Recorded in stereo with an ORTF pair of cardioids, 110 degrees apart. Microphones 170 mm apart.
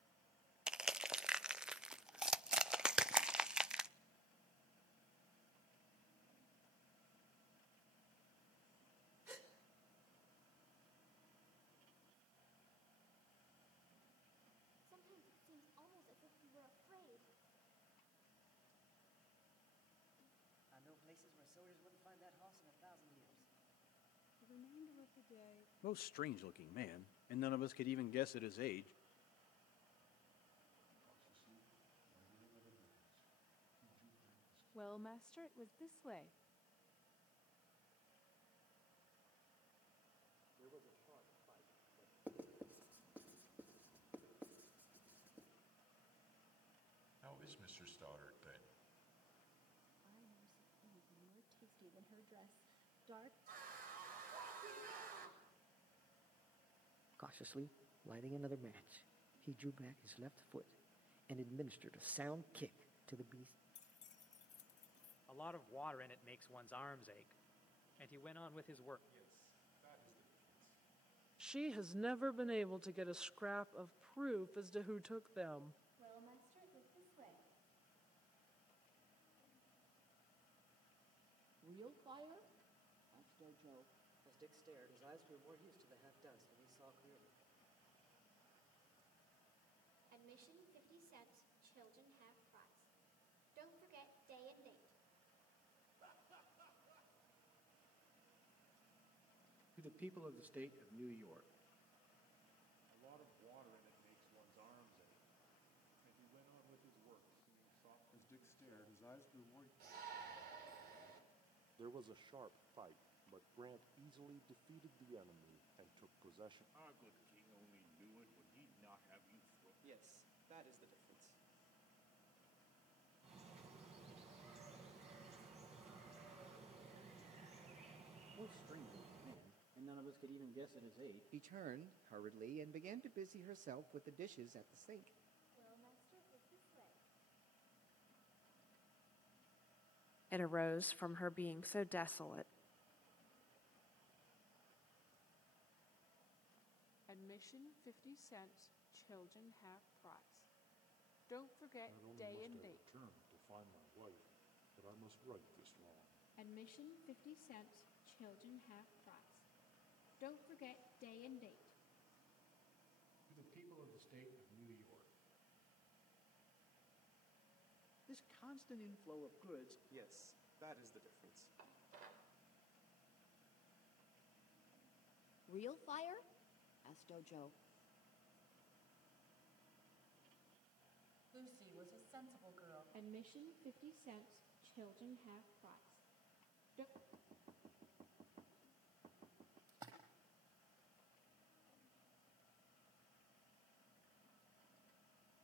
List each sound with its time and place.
0.7 s crushing: 5° right, 0.6 m
9.3 s a gasp: 15° right, 5 m
14.9 s a woman speaking: 20° right, 4.5 m
20.7 s a man speaking: 5° right, 4 m
24.4 s a woman speaking: 45° left, 1.3 m
25.8 s a man speaking: 70° left, 0.7 m
31.0 s a man speaking: 30° right, 7.5 m
34.7 s a woman speaking: 5° left, 0.6 m
40.6 s a man speaking: 25° right, 4.5 m
42.3 s writing: 10° right, 3.5 m
47.2 s a man speaking: 10° right, 5 m
50.0 s a woman speaking: 30° right, 2.5 m
53.5 s a scream: 60° right, 7 m
57.2 s a man speaking: 10° right, 1.1 m
63.8 s keys jangling: 50° left, 1.9 m
65.3 s a man speaking: 10° left, 1.3 m
69.1 s a man speaking: 60° right, 7.5 m
71.4 s a woman speaking: 5° right, 0.9 m
76.0 s a woman speaking: 45° right, 7.5 m
81.6 s a woman speaking: 30° right, 2 m
84.2 s a man speaking: 25° right, 5 m
90.1 s a woman speaking: 70° right, 5.5 m
96.0 s laughter: 60° right, 5 m
99.8 s a man speaking: 10° right, 3 m
102.9 s a man speaking: 70° right, 2.5 m
108.1 s a man speaking: 15° left, 3 m
109.8 s a shout: 70° right, 6 m
111.8 s a man speaking: 30° right, 1.5 m
116.7 s a man speaking: 10° right, 3.5 m
119.8 s a man speaking: 45° right, 3.5 m
123.2 s a bird: 40° right, 8 m
128.4 s a man speaking: 30° right, 2 m
131.3 s a man speaking: 55° right, 1.1 m
135.6 s a woman speaking: 45° right, 5 m
140.3 s a woman speaking: 10° left, 0.7 m
147.1 s a woman speaking: 20° left, 1.5 m
151.9 s a man speaking: 35° right, 3.5 m
156.4 s a woman speaking: 70° left, 2 m
163.3 s a man speaking: 55° right, 8 m
168.1 s a man speaking: 5° left, 2.5 m
169.9 s a man speaking: 20° right, 3 m
171.6 s dishes clattering: 55° right, 5 m
175.5 s a woman speaking: 45° left, 0.9 m
181.3 s a woman speaking: 25° right, 7.5 m
182.9 s a woman speaking: 55° right, 2.5 m
186.9 s knocking: 45° right, 3 m
189.7 s a splash: 25° right, 9 m